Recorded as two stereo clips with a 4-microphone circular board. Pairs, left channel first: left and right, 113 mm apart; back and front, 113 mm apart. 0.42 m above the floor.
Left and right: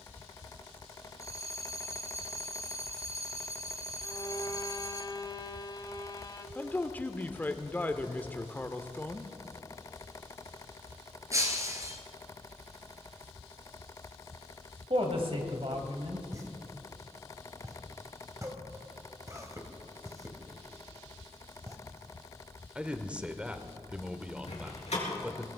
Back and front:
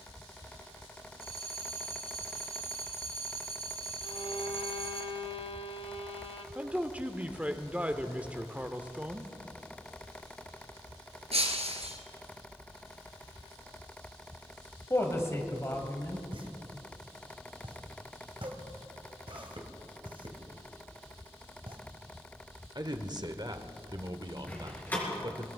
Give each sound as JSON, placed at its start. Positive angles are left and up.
{"t": 1.2, "sound": "a bell", "azimuth_deg": 150, "distance_m": 1.9}
{"t": 4.0, "sound": "a violin", "azimuth_deg": 145, "distance_m": 0.7}
{"t": 6.5, "sound": "a man speaking", "azimuth_deg": 50, "distance_m": 0.8}
{"t": 11.3, "sound": "breaking glass", "azimuth_deg": -25, "distance_m": 1.9}
{"t": 14.9, "sound": "a woman speaking", "azimuth_deg": -115, "distance_m": 2.0}
{"t": 16.3, "sound": "a pop", "azimuth_deg": -30, "distance_m": 1.7}
{"t": 22.8, "sound": "a man speaking", "azimuth_deg": -15, "distance_m": 1.1}
{"t": 24.5, "sound": "a door slam", "azimuth_deg": 105, "distance_m": 4.5}